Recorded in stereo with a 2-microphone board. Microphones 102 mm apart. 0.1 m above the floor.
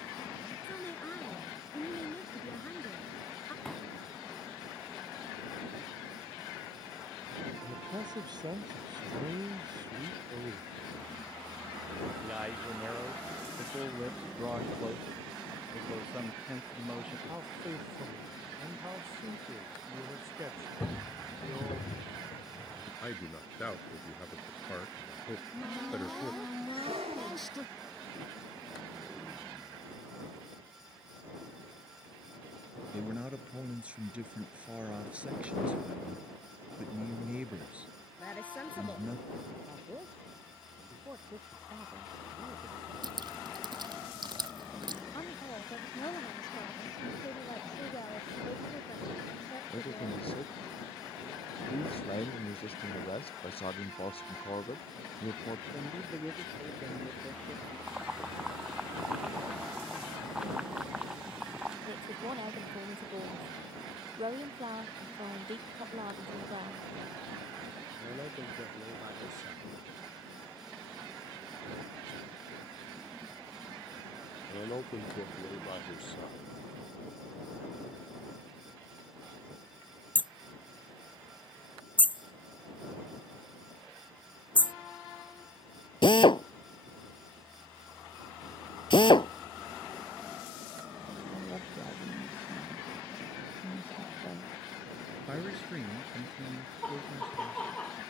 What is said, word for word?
So may I, and you may live to be a hundred. An oppressive sense of strange, sweet relief. The eyes are narrowed, the full lips drawn close, as though some tense emotion. How faithfully and how simply you have sketched the old. I do not doubt that you have at the heart and hope better for. They were not opponents from different far-off sections, but near neighbors. That is sensible. No. Before Twitch was father, on the whole, there was no one in this province who treated like so well as to live in the country. Everything is sick. Leave slain in resisting arrest by Sergeant Boston Corbett. Report them to the river station with their ship. Mixed with one egg and form into balls. Rolling flour and frying deep hot lard into the ground. I don't think that way by this second. I don't think that way by his side. Irish Stream contains poisonous gases.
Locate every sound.
0.6 s a woman speaking: 20° left (ahead or behind)
3.6 s a pop: 5° left (ahead or behind)
7.6 s a man speaking: 45° right (ahead or behind)
12.2 s a man speaking: 10° right (ahead or behind)
17.3 s a man speaking: 25° right (ahead or behind)
20.8 s footsteps: 15° left (ahead or behind); by 22.9 s 65° left (ahead or behind)
23.0 s a man speaking: 15° left (ahead or behind)
25.3 s a cupboard door: centre (ahead or behind)
26.7 s a squeak: 80° right
32.9 s a man speaking: 10° right (ahead or behind)
38.2 s a woman speaking: 15° left (ahead or behind)
39.6 s a man speaking: 25° right (ahead or behind)
43.0 s dripping: 50° right (ahead or behind)
45.1 s a woman speaking: 40° left (ahead or behind)
49.7 s a man speaking: 70° left (ahead or behind)
55.7 s a man speaking: centre (ahead or behind)
57.9 s boiling: 10° right (ahead or behind)
61.9 s a woman speaking: 55° right (ahead or behind)
68.0 s a man speaking: 30° right (ahead or behind)
74.5 s a man speaking: 60° left (ahead or behind)
80.2 s hammering: 15° left (ahead or behind)
86.0 s a drill: 55° left (ahead or behind)
91.3 s a woman speaking: 15° left (ahead or behind)
95.3 s a man speaking: 5° right (ahead or behind)
96.8 s laughter: 10° left (ahead or behind)